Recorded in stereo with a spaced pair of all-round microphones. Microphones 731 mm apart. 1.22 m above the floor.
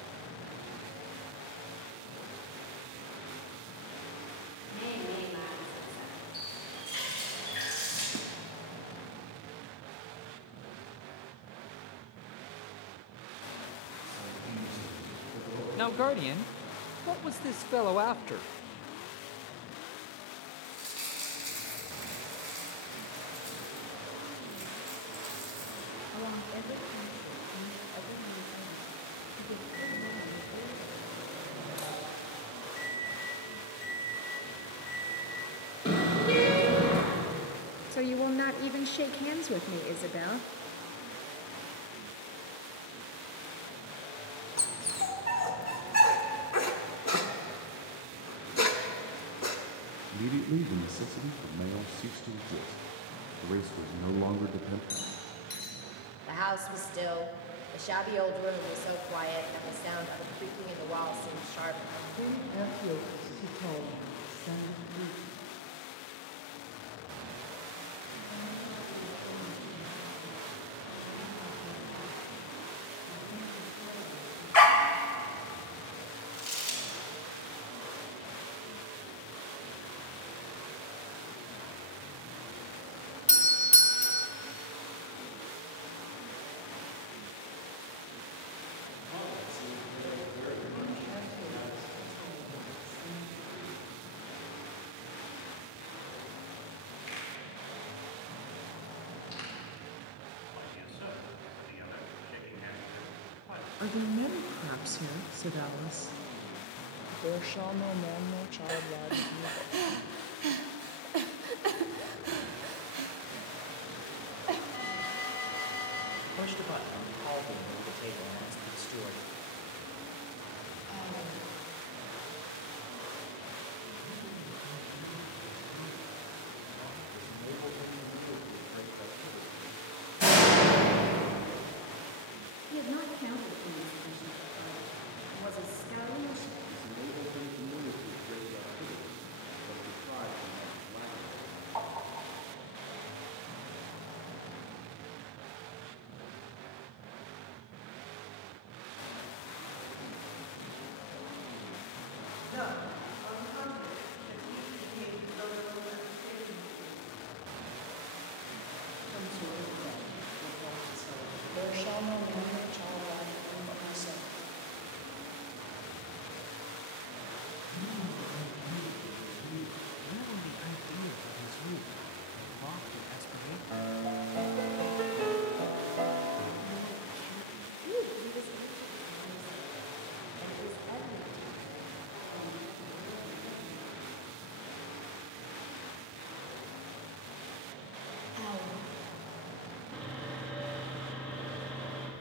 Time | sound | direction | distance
4.7 | a woman speaking | 60° left (ahead or behind) | 3 m
6.3 | a running tap | 55° left (ahead or behind) | 6.5 m
8.2 | a snare drum | 25° right (ahead or behind) | 0.7 m
14.0 | a man speaking | 45° right (ahead or behind) | 3 m
15.8 | a man speaking | 85° left | 0.5 m
20.6 | crumpling | 30° left (ahead or behind) | 3.5 m
26.1 | a woman speaking | 45° left (ahead or behind) | 0.8 m
29.7 | a microwave | 70° left (ahead or behind) | 5 m
35.9 | a car horn | 5° left (ahead or behind) | 5 m
37.9 | a woman speaking | 20° left (ahead or behind) | 0.5 m
44.6 | a dog barking | 25° left (ahead or behind) | 1.0 m
50.1 | a man speaking | 35° right (ahead or behind) | 0.5 m
54.9 | a rattle | 75° left (ahead or behind) | 4 m
56.3 | a woman speaking | 75° right (ahead or behind) | 1.3 m
62.2 | a woman speaking | 65° left (ahead or behind) | 1.3 m
68.2 | a woman speaking | 70° left (ahead or behind) | 6.5 m
74.5 | a dog barking | 55° left (ahead or behind) | 1.6 m
76.3 | crumpling | 80° left | 3.5 m
83.3 | a doorbell | 10° left (ahead or behind) | 0.6 m
89.1 | a man speaking | 30° left (ahead or behind) | 2.5 m
90.7 | a woman speaking | 60° left (ahead or behind) | 3 m
97.1 | a pop | 65° left (ahead or behind) | 4 m
100.5 | a man speaking | 35° left (ahead or behind) | 2.5 m
103.8 | a woman speaking | 20° right (ahead or behind) | 0.8 m
107.1 | a woman speaking | 70° left (ahead or behind) | 0.6 m
108.7 | breathing | 60° right (ahead or behind) | 0.7 m
114.7 | an alarm | 5° left (ahead or behind) | 4.5 m
116.3 | a man speaking | 65° left (ahead or behind) | 1.3 m
120.9 | a woman speaking | 30° right (ahead or behind) | 5 m
124.0 | a man speaking | 80° left | 2.5 m
127.1 | a man speaking | 45° left (ahead or behind) | 1.3 m
130.2 | a door slam | 35° left (ahead or behind) | 5.5 m
132.7 | a woman speaking | 15° left (ahead or behind) | 2.0 m
136.7 | a man speaking | 15° right (ahead or behind) | 1.8 m
141.8 | tapping | 45° right (ahead or behind) | 1.6 m
152.4 | a woman speaking | 50° left (ahead or behind) | 3.5 m
159.1 | a woman speaking | 10° left (ahead or behind) | 2.5 m
161.4 | a woman speaking | 60° right (ahead or behind) | 2 m
167.7 | a man speaking | 85° left | 6.5 m
170.1 | a man speaking | 40° left (ahead or behind) | 0.7 m
173.7 | a piano | 50° right (ahead or behind) | 1.1 m
176.6 | a woman speaking | 85° left | 1.1 m
178.2 | a woman speaking | 50° right (ahead or behind) | 2.5 m
182.1 | a woman speaking | 70° left (ahead or behind) | 4 m
188.3 | a woman speaking | 10° right (ahead or behind) | 2.0 m
189.9 | sawing | centre (ahead or behind) | 2.5 m